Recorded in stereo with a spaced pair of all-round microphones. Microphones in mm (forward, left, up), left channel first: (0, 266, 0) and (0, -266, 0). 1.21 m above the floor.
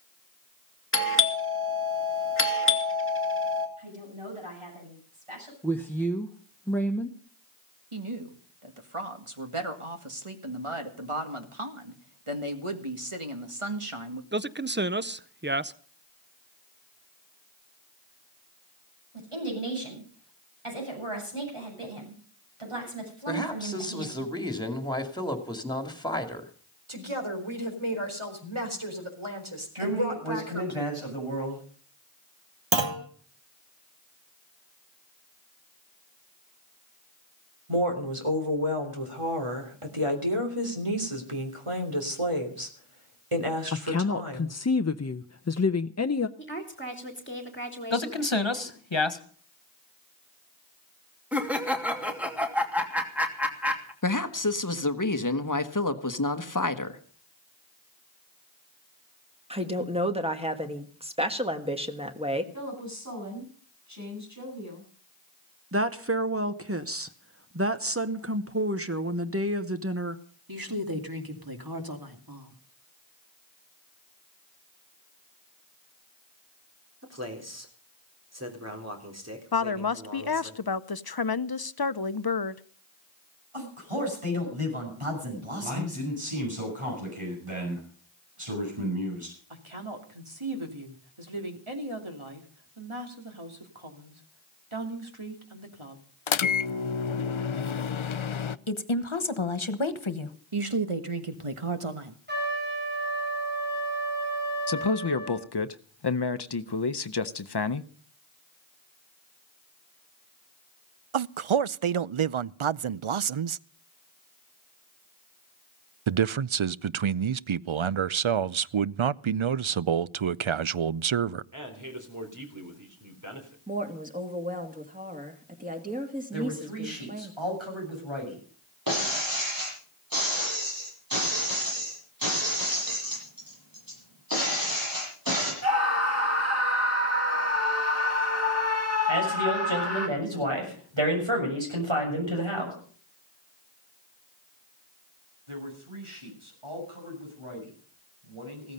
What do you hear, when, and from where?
0.9 s a doorbell: 25° left (ahead or behind), 2.5 m
3.8 s a woman speaking: 80° right, 9 m
5.6 s a woman speaking: 5° left (ahead or behind), 1.1 m
7.9 s a woman speaking: 80° right, 2 m
14.3 s a man speaking: 20° right (ahead or behind), 0.6 m
19.1 s a woman speaking: 85° right, 9 m
23.3 s a woman speaking: 10° left (ahead or behind), 2.5 m
26.9 s a woman speaking: 70° right (ahead or behind), 4 m
29.8 s a man speaking: 85° right, 9 m
32.7 s a clunk: 60° right (ahead or behind), 1.3 m
37.7 s a woman speaking: 85° right, 3 m
43.7 s a woman speaking: 35° left (ahead or behind), 0.5 m
46.4 s a woman speaking: 20° left (ahead or behind), 3.5 m
47.9 s a man speaking: 60° left (ahead or behind), 1.6 m
51.3 s laughter: 5° right (ahead or behind), 2.5 m
54.0 s a woman speaking: 40° left (ahead or behind), 1.2 m
59.5 s a woman speaking: 10° right (ahead or behind), 1.6 m
62.5 s a woman speaking: 35° right (ahead or behind), 8.5 m
65.7 s a woman speaking: 25° right (ahead or behind), 0.9 m
70.5 s a woman speaking: 45° right (ahead or behind), 2.5 m
77.0 s a man speaking: 30° right (ahead or behind), 4 m
79.5 s a woman speaking: 45° left (ahead or behind), 0.7 m
83.5 s a man speaking: 90° right, 9.5 m
85.6 s a man speaking: 90° right, 8 m
89.5 s a woman speaking: 70° right (ahead or behind), 3 m
96.3 s a microwave: 70° left (ahead or behind), 0.6 m
98.7 s a woman speaking: 70° left (ahead or behind), 1.3 m
100.5 s a woman speaking: 85° right, 1.3 m
102.3 s a trumpet: 20° right (ahead or behind), 8 m
104.7 s a man speaking: 50° left (ahead or behind), 0.7 m
111.1 s a man speaking: 75° right (ahead or behind), 0.5 m
116.1 s a man speaking: 70° right (ahead or behind), 0.5 m
121.5 s a man speaking: 35° right (ahead or behind), 3.5 m
123.7 s a woman speaking: 15° right (ahead or behind), 2.5 m
126.3 s a man speaking: 65° right (ahead or behind), 8.5 m
128.9 s breaking glass: 40° right (ahead or behind), 10 m
135.6 s a scream: 30° left (ahead or behind), 1.8 m
139.1 s a man speaking: 65° right (ahead or behind), 7 m
145.5 s a man speaking: 75° right (ahead or behind), 7.5 m